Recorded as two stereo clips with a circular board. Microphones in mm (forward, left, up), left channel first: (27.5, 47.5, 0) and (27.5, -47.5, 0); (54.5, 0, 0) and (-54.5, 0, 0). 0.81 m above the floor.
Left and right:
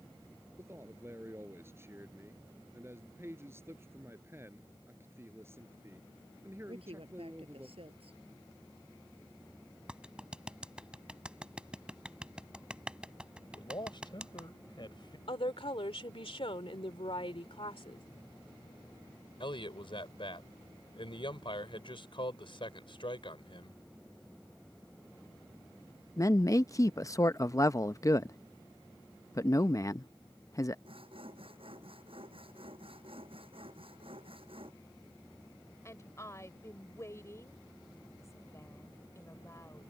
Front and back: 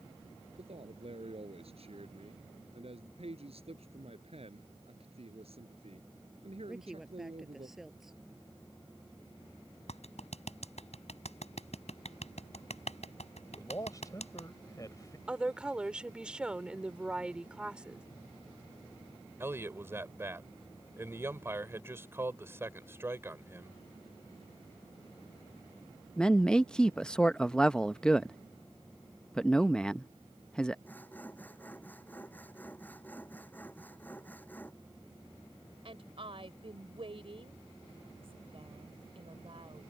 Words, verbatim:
The thought of Larry always cheered me, and as the pages slipped from my pen, apathy was sympathy, and hear him chuckling over the... the silts. The lost temper had... Other colors should be shown in the variety classes. Elliot was at bat, and the umpire had just called the second strike on him. Men may keep a sort of level of good, but no man has it. And I've been waiting, said Van in a loud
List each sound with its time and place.
0.6 s a man speaking: 155° right
6.7 s a woman speaking: 95° right
9.9 s a clap: 10° right
13.5 s a man speaking: 55° left
15.3 s a woman speaking: 100° left
19.4 s a man speaking: 110° left
26.2 s a man speaking: 75° left
30.9 s sawing: 75° right
35.9 s a woman speaking: 150° left